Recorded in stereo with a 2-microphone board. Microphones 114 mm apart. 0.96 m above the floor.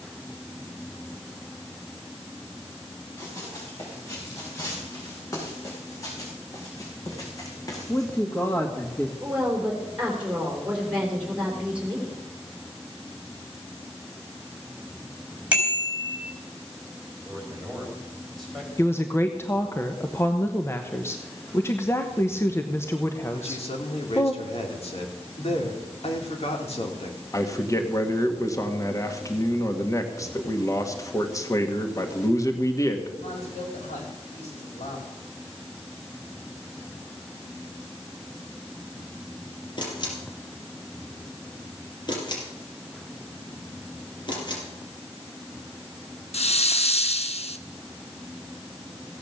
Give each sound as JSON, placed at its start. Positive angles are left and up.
{"t": 3.2, "sound": "running footsteps", "side_deg": 25, "distance_m": 6.5}
{"t": 7.9, "sound": "a man speaking", "side_deg": 20, "distance_m": 1.5}
{"t": 9.2, "sound": "a woman speaking", "side_deg": -10, "distance_m": 3.5}
{"t": 15.5, "sound": "a bicycle bell", "side_deg": -15, "distance_m": 4.0}
{"t": 17.2, "sound": "a man speaking", "side_deg": 0, "distance_m": 5.0}
{"t": 18.8, "sound": "a woman speaking", "side_deg": 20, "distance_m": 0.9}
{"t": 23.3, "sound": "a man speaking", "side_deg": 60, "distance_m": 2.5}
{"t": 27.3, "sound": "a man speaking", "side_deg": 30, "distance_m": 1.5}
{"t": 33.2, "sound": "a man speaking", "side_deg": 85, "distance_m": 5.5}
{"t": 39.8, "sound": "a camera shutter", "side_deg": 40, "distance_m": 4.5}
{"t": 46.3, "sound": "a hiss", "side_deg": 65, "distance_m": 0.8}